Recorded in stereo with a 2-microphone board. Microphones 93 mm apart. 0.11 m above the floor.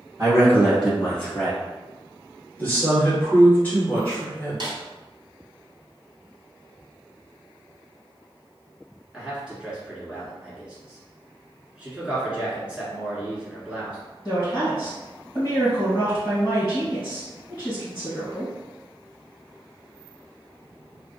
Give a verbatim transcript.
I recollected my threat. The sun had proved too much for him. I have to dress pretty well in my business. She took off her jacket and sat more at ease in her blouse. Though it has. A miracle wrought by my genius, which is considerable.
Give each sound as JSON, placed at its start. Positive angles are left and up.
{"t": 0.2, "sound": "a man speaking", "side_deg": -35, "distance_m": 1.6}
{"t": 2.6, "sound": "a woman speaking", "side_deg": 20, "distance_m": 1.6}
{"t": 4.6, "sound": "a snare drum", "side_deg": -60, "distance_m": 0.7}
{"t": 9.1, "sound": "a man speaking", "side_deg": -10, "distance_m": 1.1}
{"t": 14.2, "sound": "a woman speaking", "side_deg": 30, "distance_m": 1.8}